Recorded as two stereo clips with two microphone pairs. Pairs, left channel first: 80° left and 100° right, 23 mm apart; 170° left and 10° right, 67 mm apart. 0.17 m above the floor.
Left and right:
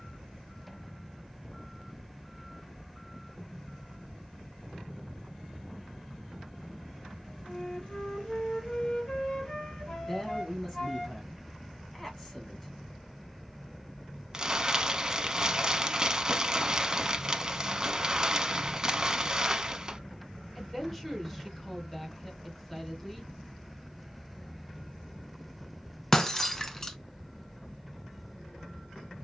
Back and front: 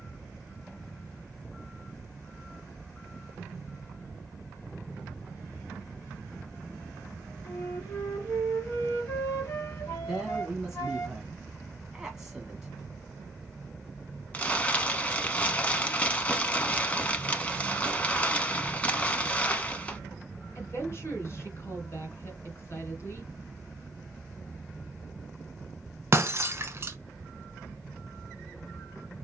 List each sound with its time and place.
7.5 s a flute: 120° left, 2.5 m
10.1 s a man speaking: 55° left, 1.2 m
14.3 s crumpling: 135° right, 0.7 m
20.6 s a woman speaking: 155° left, 2 m
26.1 s breaking glass: 25° left, 0.7 m